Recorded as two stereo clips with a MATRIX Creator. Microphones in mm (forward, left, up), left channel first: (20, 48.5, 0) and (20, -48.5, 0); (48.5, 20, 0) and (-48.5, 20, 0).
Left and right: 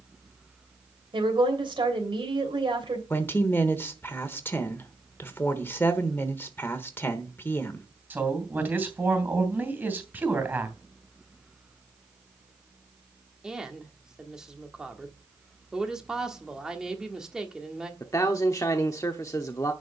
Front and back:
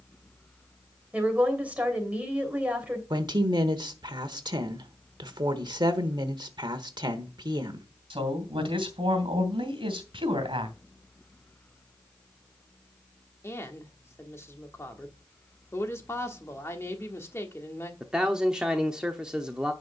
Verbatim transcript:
They were going to start immediately after twenty minutes past ten to forty-seven minutes past ten p m So what is form only is pure act. And, said Missus Micawber, though it is possible I may be mistaken in my... A thousand shining surfaces of love.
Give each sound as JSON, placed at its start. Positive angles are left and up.
{"t": 1.1, "sound": "a woman speaking", "azimuth_deg": -105, "distance_m": 3.0}
{"t": 3.1, "sound": "a woman speaking", "azimuth_deg": 150, "distance_m": 1.1}
{"t": 8.1, "sound": "a man speaking", "azimuth_deg": -160, "distance_m": 3.0}
{"t": 13.4, "sound": "a woman speaking", "azimuth_deg": -15, "distance_m": 1.4}
{"t": 18.0, "sound": "a man speaking", "azimuth_deg": 105, "distance_m": 0.9}